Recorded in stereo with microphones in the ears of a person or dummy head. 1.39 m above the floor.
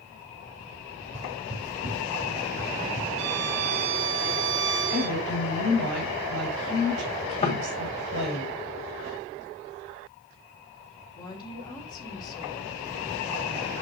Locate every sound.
1.1 s footsteps: 60° right (ahead or behind), 3 m; by 3.1 s 40° right (ahead or behind), 4 m
3.2 s a violin: 60° right (ahead or behind), 0.8 m
4.9 s a woman speaking: 70° right (ahead or behind), 5 m
7.4 s knocking: 30° left (ahead or behind), 1.1 m
11.2 s a woman speaking: 20° left (ahead or behind), 2.0 m